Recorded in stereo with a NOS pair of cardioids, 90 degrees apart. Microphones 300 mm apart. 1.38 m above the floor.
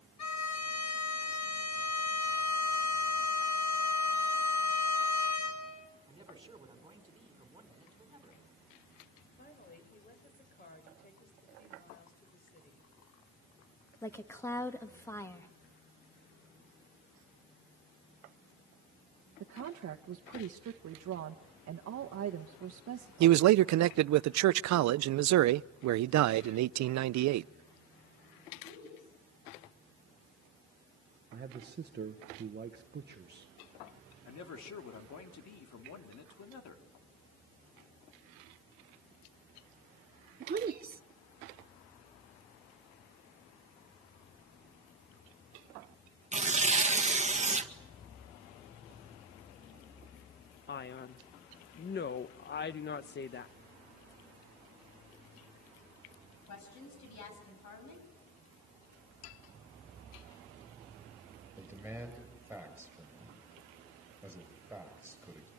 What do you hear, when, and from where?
0.2 s a violin: 65° left, 4.5 m
6.1 s a man speaking: 15° right, 5 m
9.4 s a woman speaking: 30° left, 7 m
14.0 s a woman speaking: 10° left, 2 m
19.4 s a woman speaking: 55° right, 1.3 m
23.2 s a man speaking: 65° right, 0.6 m
28.6 s a woman speaking: 55° left, 8 m
31.3 s a man speaking: 35° right, 1.3 m
34.2 s a man speaking: 65° left, 2.5 m
40.4 s a woman speaking: 30° right, 0.8 m
46.3 s tearing paper: 25° right, 1.9 m
50.7 s a man speaking: 35° left, 0.9 m
56.5 s a woman speaking: 70° left, 7.5 m
61.6 s a man speaking: 5° right, 8.5 m